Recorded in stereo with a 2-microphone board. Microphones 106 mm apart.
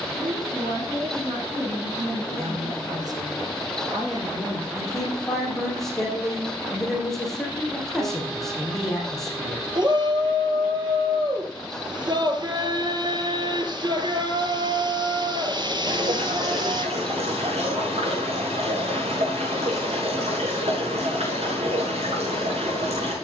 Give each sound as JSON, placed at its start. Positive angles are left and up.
{"t": 0.2, "sound": "a woman speaking", "side_deg": -75, "distance_m": 9.5}
{"t": 2.3, "sound": "a woman speaking", "side_deg": -40, "distance_m": 4.5}
{"t": 4.7, "sound": "a man speaking", "side_deg": 5, "distance_m": 5.0}
{"t": 9.8, "sound": "a shout", "side_deg": -45, "distance_m": 2.0}
{"t": 15.9, "sound": "dripping", "side_deg": -75, "distance_m": 6.5}